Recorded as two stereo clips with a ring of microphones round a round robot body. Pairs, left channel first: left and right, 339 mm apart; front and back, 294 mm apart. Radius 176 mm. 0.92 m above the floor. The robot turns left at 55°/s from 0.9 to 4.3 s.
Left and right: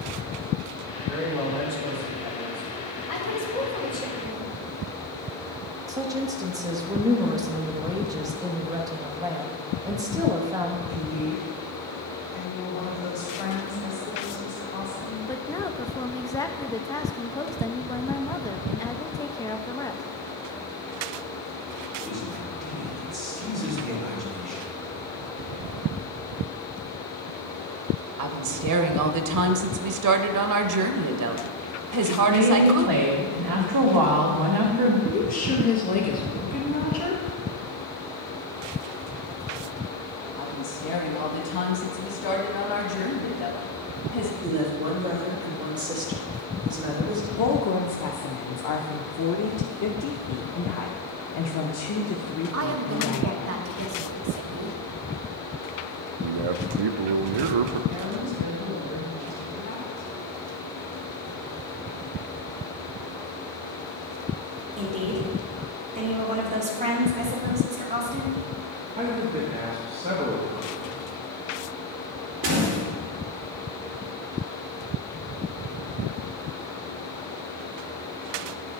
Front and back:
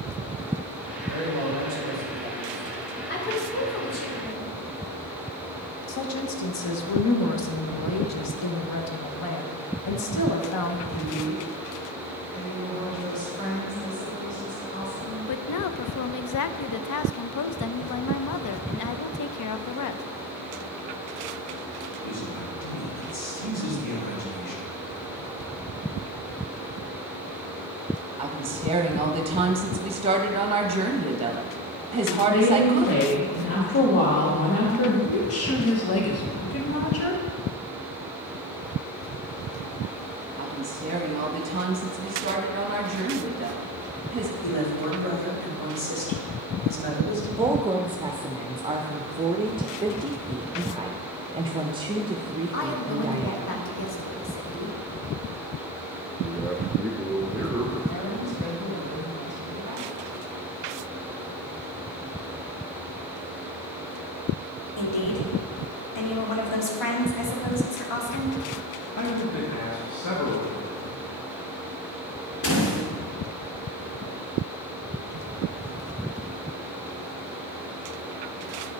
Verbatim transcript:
Such instances were numerous in the Middle Ages in the Breton land, and still are found to be. But now perform exactly the task imposed on me by my mother, and I will take care of the rest. It seizes the imagination. I've been staring all the time since we started on our journey, Adela. As hard as I could. And after a while, one after a shoot his leg is moving, Roger. I've been staring all the time since we started on our journey, Adela. He left one brother and one sister. His mother was full-grown specimens are from forty to fifty feet in height, and from two to three feet in diameter. That to this place. You have people over here. Indeed. Then you were one of those friends, I suppose, Mister Austin? I have been asked several of them.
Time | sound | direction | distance
1.1 | a man speaking | 165° right | 3.5 m
3.1 | a woman speaking | 60° left | 3 m
5.9 | a woman speaking | 10° right | 1.1 m
10.9 | a woman speaking | 65° left | 3 m
15.3 | a woman speaking | 10° left | 0.6 m
22.0 | a man speaking | straight ahead | 3 m
28.2 | a woman speaking | 110° right | 0.8 m
32.1 | a woman speaking | 60° right | 1.3 m
35.0 | a woman speaking | 30° left | 1.3 m
40.4 | a woman speaking | 120° left | 1.3 m
44.4 | a woman speaking | 15° right | 3 m
47.4 | a woman speaking | 110° left | 0.8 m
52.5 | a woman speaking | 45° right | 1.3 m
56.2 | a man speaking | 90° right | 0.5 m
57.9 | a woman speaking | 55° left | 4 m
64.8 | a woman speaking | 20° right | 1.8 m
69.0 | a man speaking | 20° right | 1.3 m
72.4 | a door slam | 35° right | 2 m